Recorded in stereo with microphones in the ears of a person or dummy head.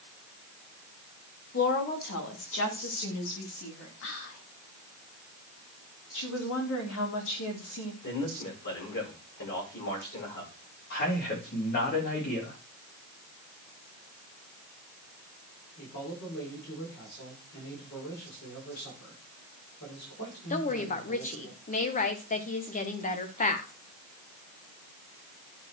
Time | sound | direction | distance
1.5 | a woman speaking | 45° left (ahead or behind) | 2.5 m
4.0 | whispering | 60° left (ahead or behind) | 0.9 m
6.1 | a woman speaking | 75° left (ahead or behind) | 3.5 m
8.0 | a man speaking | 50° left (ahead or behind) | 7 m
10.9 | a man speaking | 50° left (ahead or behind) | 4 m
15.8 | a man speaking | 60° left (ahead or behind) | 5 m
20.5 | a woman speaking | 40° left (ahead or behind) | 1.2 m